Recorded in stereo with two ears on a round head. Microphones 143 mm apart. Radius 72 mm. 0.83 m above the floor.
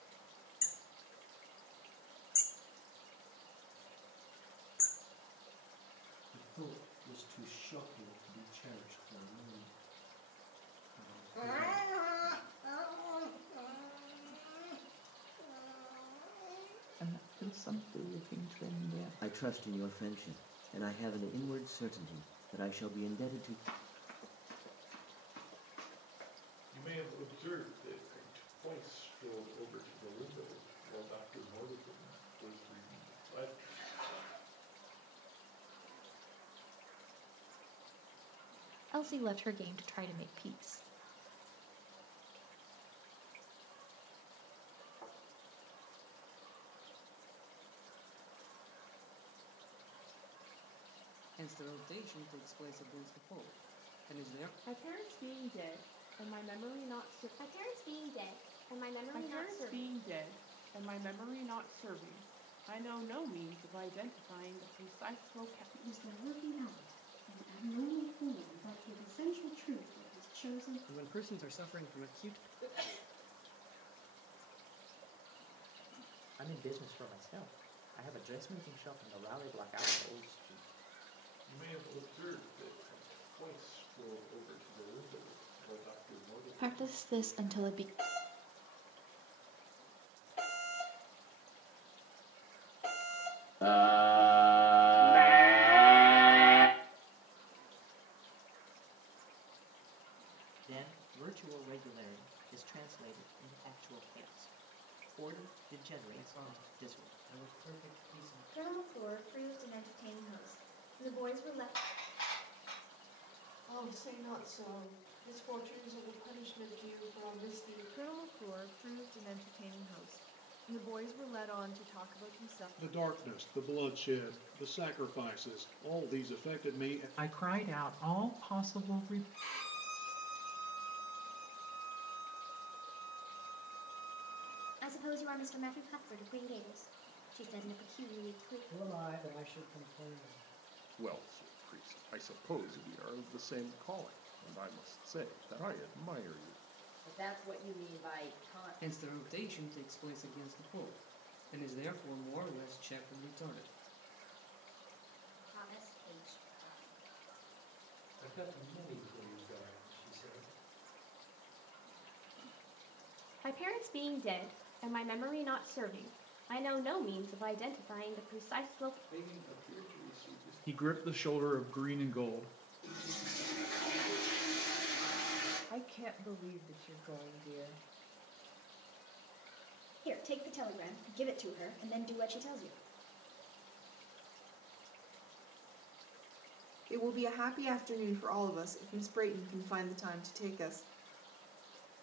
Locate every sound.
0.6 s hammering: 70° left (ahead or behind), 1.6 m
6.3 s a man speaking: 70° left (ahead or behind), 4.5 m
11.3 s crying: 65° left (ahead or behind), 1.6 m
17.0 s a woman speaking: 15° left (ahead or behind), 0.7 m
19.2 s a man speaking: 20° left (ahead or behind), 0.6 m
23.6 s running footsteps: 60° left (ahead or behind), 2.5 m; by 26.3 s 80° left, 3.5 m
26.7 s a man speaking: 80° left, 4 m
33.6 s a splash: 80° left, 6.5 m
38.9 s a woman speaking: 25° right (ahead or behind), 0.5 m
45.0 s a thud: 35° left (ahead or behind), 4 m
51.4 s a man speaking: 20° left (ahead or behind), 0.9 m
54.7 s a woman speaking: 20° left (ahead or behind), 0.8 m
57.4 s a woman speaking: 25° left (ahead or behind), 1.1 m
59.1 s a woman speaking: 10° right (ahead or behind), 0.8 m
65.7 s a woman speaking: 70° left (ahead or behind), 6 m
70.9 s a man speaking: 60° left (ahead or behind), 0.8 m
72.6 s a sneeze: 70° left (ahead or behind), 3 m
76.4 s a man speaking: 20° right (ahead or behind), 0.7 m
79.8 s tearing paper: 75° left (ahead or behind), 1.9 m
81.5 s a man speaking: 75° left (ahead or behind), 5 m
86.6 s a woman speaking: 35° right (ahead or behind), 0.6 m
88.0 s a doorbell: 45° left (ahead or behind), 4 m
93.6 s a scream: 15° left (ahead or behind), 1.1 m
100.7 s a man speaking: 30° right (ahead or behind), 1.1 m
106.2 s a man speaking: 20° left (ahead or behind), 3.5 m
108.5 s a woman speaking: 50° left (ahead or behind), 1.6 m
111.8 s dishes clattering: 85° left, 4 m
113.7 s a woman speaking: 45° left (ahead or behind), 3.5 m
117.9 s a woman speaking: 5° left (ahead or behind), 0.8 m
122.8 s a man speaking: 40° left (ahead or behind), 0.9 m
127.2 s a woman speaking: 10° left (ahead or behind), 0.8 m
129.3 s a violin: 50° left (ahead or behind), 2.5 m
134.8 s a woman speaking: 45° left (ahead or behind), 1.3 m
138.7 s a man speaking: 5° left (ahead or behind), 3.5 m
141.0 s a man speaking: 20° right (ahead or behind), 0.6 m
147.1 s a woman speaking: 10° left (ahead or behind), 2.5 m
148.8 s a man speaking: 45° left (ahead or behind), 1.1 m
155.5 s a woman speaking: 75° left (ahead or behind), 2.5 m
158.2 s a man speaking: 85° left, 5 m
163.4 s a woman speaking: 10° left (ahead or behind), 1.0 m
169.1 s a man speaking: 70° left (ahead or behind), 5 m
170.7 s a man speaking: 5° left (ahead or behind), 0.6 m
172.8 s a toilet flushing: 80° left, 3 m
175.7 s a woman speaking: centre (ahead or behind), 1.1 m
180.1 s a woman speaking: 40° left (ahead or behind), 1.8 m
186.9 s a woman speaking: 20° right (ahead or behind), 0.9 m